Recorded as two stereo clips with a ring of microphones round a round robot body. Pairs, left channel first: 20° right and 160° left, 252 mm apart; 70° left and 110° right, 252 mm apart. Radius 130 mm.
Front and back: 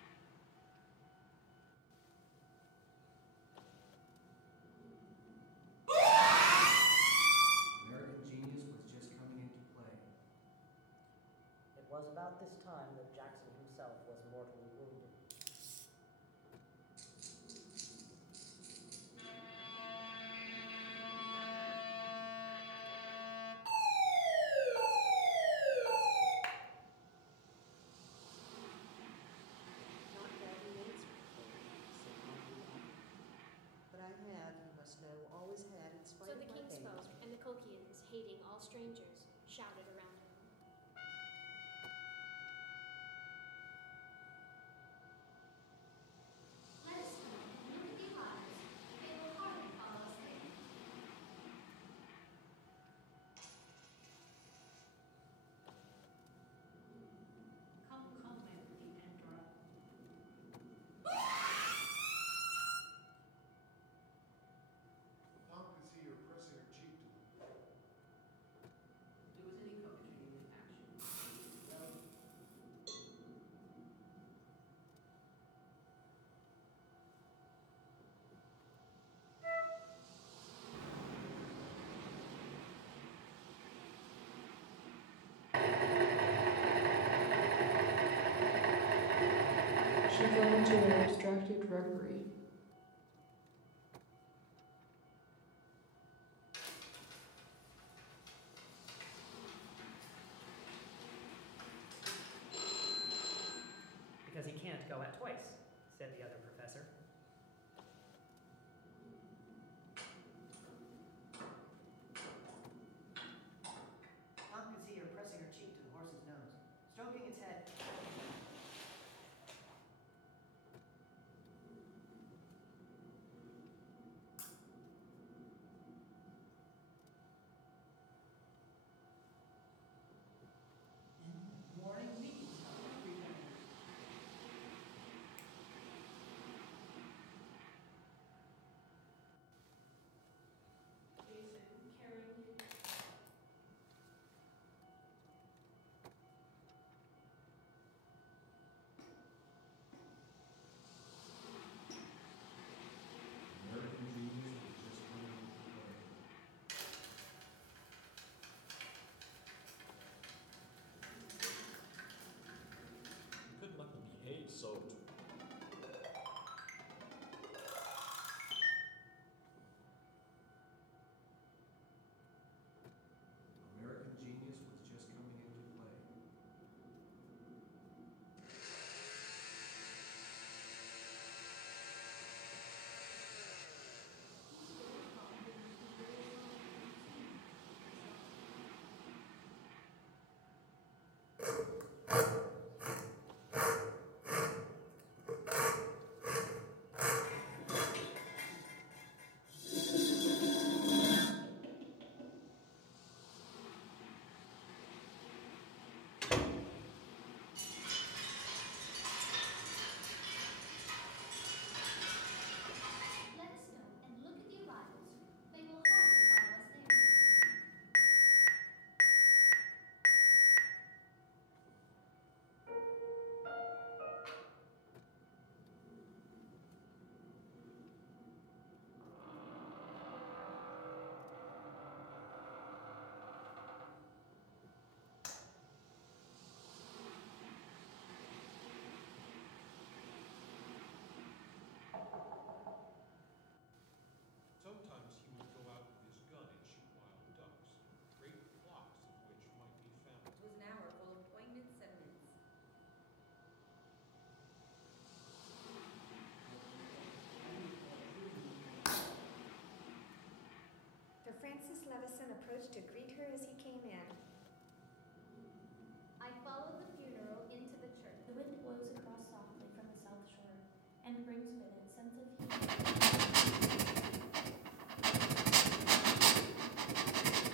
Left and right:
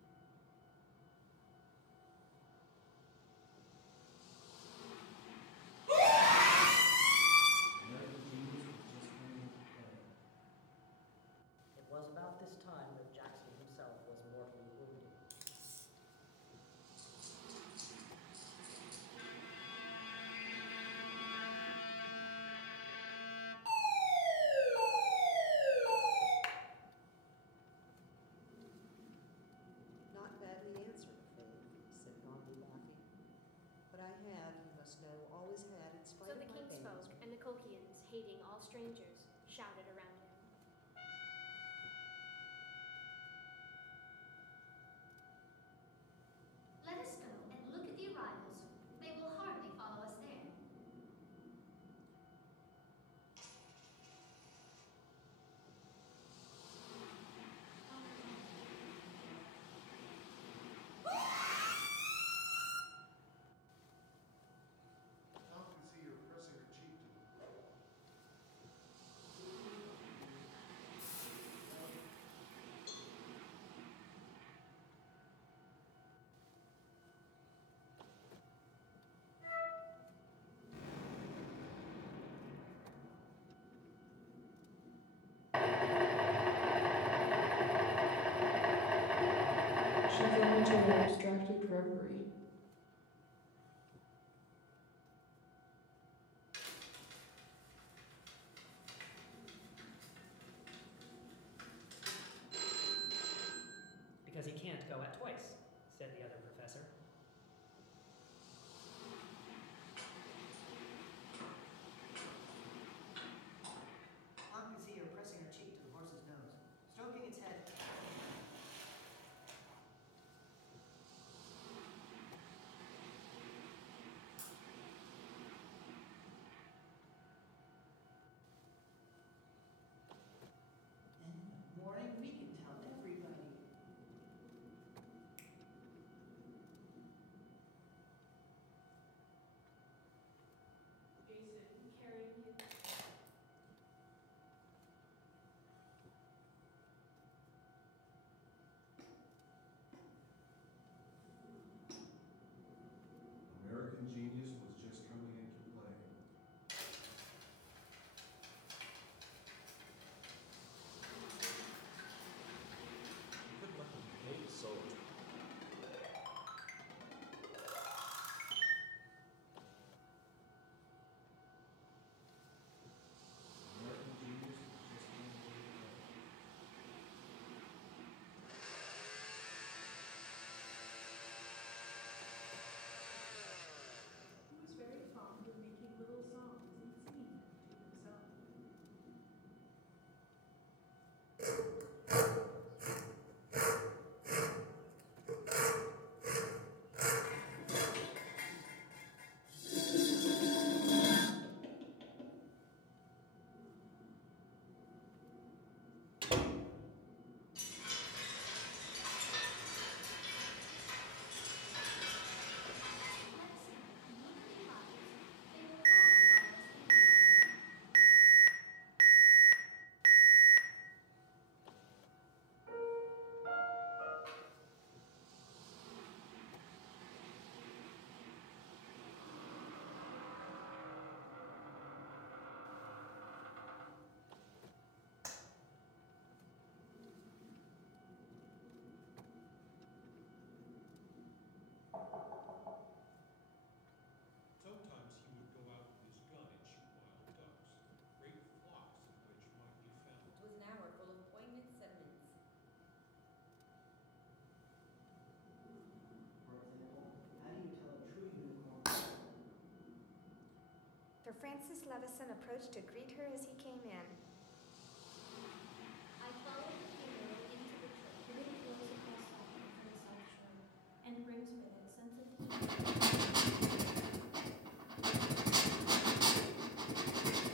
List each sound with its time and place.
5.9 s a scream: 165° right, 3 m; by 7.6 s 155° left, 4 m
7.7 s a man speaking: 175° left, 2.5 m
11.8 s a man speaking: 80° left, 1.3 m
15.3 s tape being pulled: 175° left, 0.6 m
17.0 s a dropped coin: 175° left, 1.4 m
19.2 s a violin: 45° left, 0.8 m
23.6 s a fire alarm: 170° right, 4 m
26.4 s a clap: 60° left, 1.3 m
30.1 s a woman speaking: 110° left, 0.9 m
36.2 s a woman speaking: 175° left, 0.9 m
41.0 s a trumpet: straight ahead, 0.5 m
46.8 s a woman speaking: 155° left, 4 m
53.4 s a dropped coin: 145° right, 3 m
57.8 s a woman speaking: 165° left, 3.5 m
61.0 s a scream: 175° left, 2.0 m
65.5 s a man speaking: 145° right, 2.5 m
67.3 s a whoosh: 80° right, 4 m
69.3 s a man speaking: 140° right, 3 m
71.0 s a hiss: 145° left, 1.8 m
72.9 s a cowbell: 110° left, 2 m
79.4 s a flute: 165° left, 3.5 m
80.7 s an explosion: 120° left, 2.5 m
85.5 s a drill: 165° left, 0.6 m
90.1 s a woman speaking: 70° left, 1.2 m
96.5 s a crack: 95° right, 1.7 m
102.5 s a phone ringing: 85° right, 0.9 m
104.3 s a man speaking: 90° left, 1.2 m
110.0 s chopping: 155° right, 4.5 m
114.5 s a man speaking: 75° left, 2.5 m
117.7 s a splash: 110° right, 1.4 m
124.4 s breaking glass: 60° right, 4.5 m
131.2 s a woman speaking: 145° right, 3.5 m
135.4 s a finger snap: 165° right, 0.9 m
141.2 s a woman speaking: 115° right, 2.5 m
142.6 s a crack: 50° right, 1.1 m
149.0 s a squeak: 65° right, 2.5 m
153.5 s a man speaking: 70° right, 4 m
156.7 s a crack: 175° left, 1.8 m
163.5 s a man speaking: 60° right, 1.0 m
165.1 s a ringtone: 125° left, 2 m
167.6 s a camera shutter: 90° right, 1.6 m
173.6 s a man speaking: straight behind, 2.5 m
178.4 s a blender: 15° right, 0.5 m
184.5 s a woman speaking: 155° left, 3 m
191.4 s sawing: 120° right, 1.0 m
197.2 s dishes clattering: 25° left, 0.7 m
201.4 s knocking: 160° left, 3 m
206.2 s a door slam: 105° right, 0.7 m
207.6 s a chime: 160° left, 4 m
213.3 s a woman speaking: 85° left, 2.5 m
215.8 s an alarm: 85° right, 0.5 m
222.7 s a piano: 150° right, 3 m
224.2 s tapping: 115° right, 3.5 m
229.0 s a squeak: 135° right, 1.0 m
235.2 s a clap: 35° right, 1.5 m
241.9 s knocking: 175° left, 1.5 m
244.6 s a man speaking: 75° left, 1.6 m
250.3 s a woman speaking: 175° right, 1.4 m
256.5 s a man speaking: 145° right, 3.5 m
258.9 s writing: 40° right, 1.5 m
261.2 s a woman speaking: 25° right, 0.9 m
266.2 s a woman speaking: 90° left, 1.5 m
268.3 s a woman speaking: 120° right, 2 m
272.4 s breathing: 175° left, 0.6 m